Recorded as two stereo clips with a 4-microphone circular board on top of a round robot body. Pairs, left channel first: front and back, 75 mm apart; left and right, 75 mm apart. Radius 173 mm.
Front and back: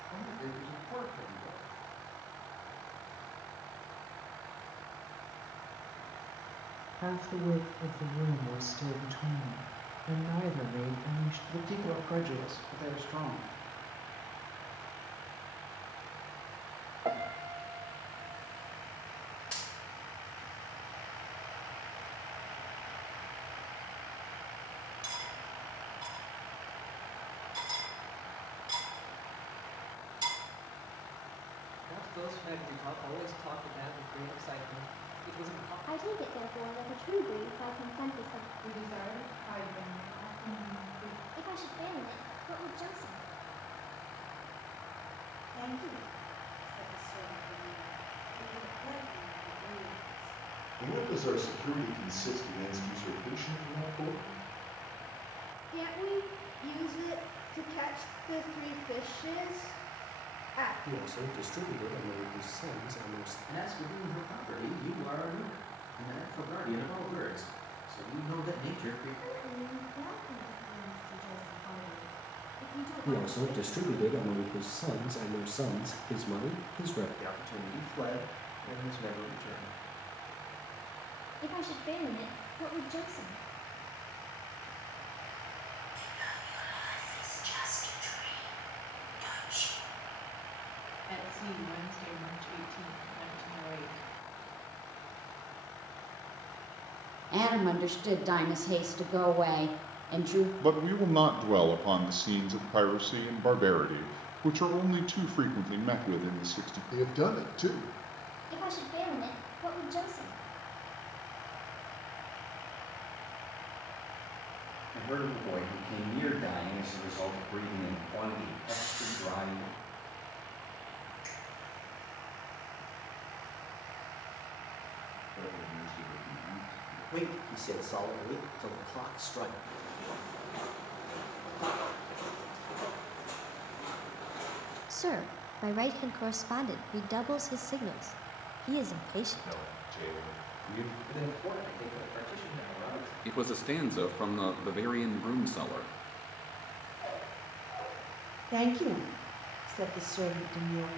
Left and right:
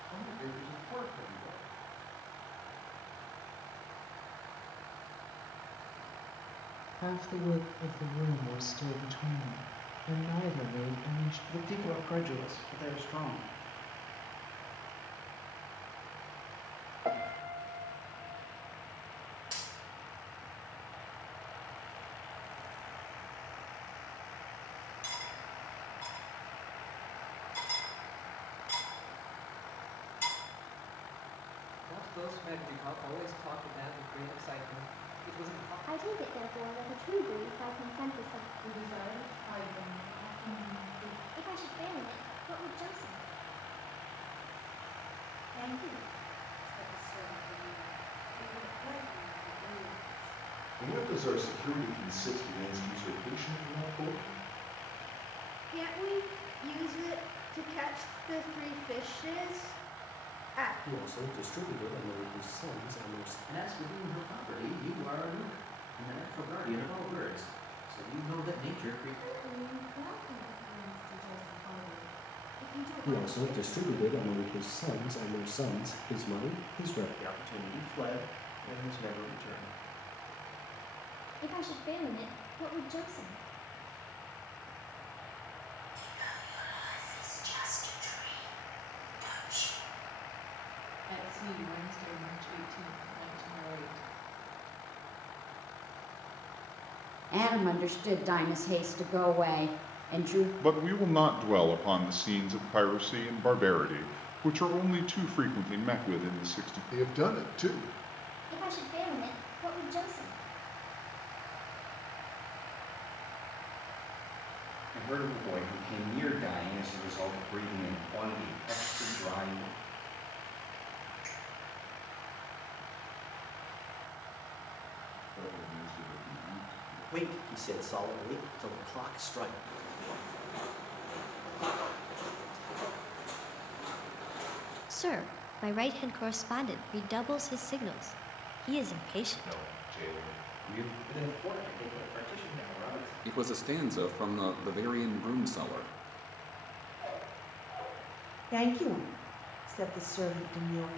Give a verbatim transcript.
It was a quirk of yours. Half the width of the room was still between them, and neither made any... The people are credulous, but they are strong. Those who met Dukov always talked of that with great excitement. It was impossible. I take it, therefore, that the true grief by consensus of the desire to hide them may often mean. If I should fail in it, what would Joseph? Thank you, said the servant of the Lord. It is a pleasure to do this. What does our security consist against usurpation in that book? Can't we use it to catch the three fishes? Ah. You also distributed among whose sons are most. And as for being her property, you are a root, and the natural guardian of all birds. So you know that nature pre- Apparently, you welcome appeals to Joseph heartily. If you don't he also ships, distributed among his sons and their sons his money, his right. The opportunity fled and has never returned. If I should fail in it, what would Joseph? You know your life is just a dream, don't you? At sea, Wednesday, March eighteenth, nineteen oh eight. Adam understood Dinah's haste to go away, and drew. But we will not dwell upon the scenes of piracy and barbarity, which are only too frequently met with in the sixty. They have done it too. If I should fail in it, what would Joseph? I heard of a boy who came near dying as a result of breathing in a quantity of extra dry wood. Wait, he said solemnly, till the clock struck. Sir, my right-hand correspondent redoubles his signals. He is impatient. No, jailer. We... With an important, I think, put a partition down around it. It was a stanza from the Bavarian broom cellar. Thank you, said the servant demurely.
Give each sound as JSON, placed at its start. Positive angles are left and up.
{"t": 0.1, "sound": "a man speaking", "azimuth_deg": -35, "distance_m": 3.5}
{"t": 7.0, "sound": "a woman speaking", "azimuth_deg": 120, "distance_m": 0.9}
{"t": 11.5, "sound": "a man speaking", "azimuth_deg": 150, "distance_m": 1.1}
{"t": 17.1, "sound": "a piano", "azimuth_deg": -140, "distance_m": 0.6}
{"t": 19.5, "sound": "a dropped coin", "azimuth_deg": -75, "distance_m": 3.0}
{"t": 25.0, "sound": "cutlery clinking", "azimuth_deg": 155, "distance_m": 0.9}
{"t": 31.8, "sound": "a man speaking", "azimuth_deg": -140, "distance_m": 1.8}
{"t": 35.9, "sound": "a woman speaking", "azimuth_deg": -35, "distance_m": 0.6}
{"t": 38.6, "sound": "a woman speaking", "azimuth_deg": -75, "distance_m": 4.5}
{"t": 41.4, "sound": "a woman speaking", "azimuth_deg": -145, "distance_m": 0.7}
{"t": 45.5, "sound": "a woman speaking", "azimuth_deg": 25, "distance_m": 3.0}
{"t": 50.8, "sound": "a man speaking", "azimuth_deg": -20, "distance_m": 4.0}
{"t": 55.7, "sound": "a woman speaking", "azimuth_deg": -5, "distance_m": 1.6}
{"t": 60.9, "sound": "a man speaking", "azimuth_deg": 155, "distance_m": 1.4}
{"t": 63.5, "sound": "a man speaking", "azimuth_deg": -25, "distance_m": 3.0}
{"t": 69.2, "sound": "a woman speaking", "azimuth_deg": -60, "distance_m": 2.5}
{"t": 73.0, "sound": "a man speaking", "azimuth_deg": 70, "distance_m": 1.1}
{"t": 77.2, "sound": "a man speaking", "azimuth_deg": 45, "distance_m": 1.8}
{"t": 81.4, "sound": "a woman speaking", "azimuth_deg": 50, "distance_m": 0.7}
{"t": 86.0, "sound": "whispering", "azimuth_deg": -95, "distance_m": 2.5}
{"t": 91.1, "sound": "a woman speaking", "azimuth_deg": -75, "distance_m": 2.5}
{"t": 97.3, "sound": "a woman speaking", "azimuth_deg": -145, "distance_m": 0.9}
{"t": 100.6, "sound": "a man speaking", "azimuth_deg": -165, "distance_m": 0.6}
{"t": 106.9, "sound": "a man speaking", "azimuth_deg": 10, "distance_m": 0.9}
{"t": 108.5, "sound": "a woman speaking", "azimuth_deg": -35, "distance_m": 3.5}
{"t": 114.9, "sound": "a man speaking", "azimuth_deg": 0, "distance_m": 1.9}
{"t": 118.7, "sound": "a hiss", "azimuth_deg": 5, "distance_m": 0.7}
{"t": 121.2, "sound": "a finger snap", "azimuth_deg": -10, "distance_m": 5.0}
{"t": 125.3, "sound": "a man speaking", "azimuth_deg": 35, "distance_m": 5.5}
{"t": 127.1, "sound": "a man speaking", "azimuth_deg": 0, "distance_m": 1.8}
{"t": 129.7, "sound": "footsteps", "azimuth_deg": 45, "distance_m": 1.8}
{"t": 134.9, "sound": "a woman speaking", "azimuth_deg": 180, "distance_m": 0.7}
{"t": 139.4, "sound": "a man speaking", "azimuth_deg": -20, "distance_m": 2.5}
{"t": 141.1, "sound": "a man speaking", "azimuth_deg": 25, "distance_m": 3.5}
{"t": 143.2, "sound": "a man speaking", "azimuth_deg": -70, "distance_m": 0.9}
{"t": 146.9, "sound": "a squeak", "azimuth_deg": -25, "distance_m": 3.5}
{"t": 148.5, "sound": "a woman speaking", "azimuth_deg": 155, "distance_m": 1.1}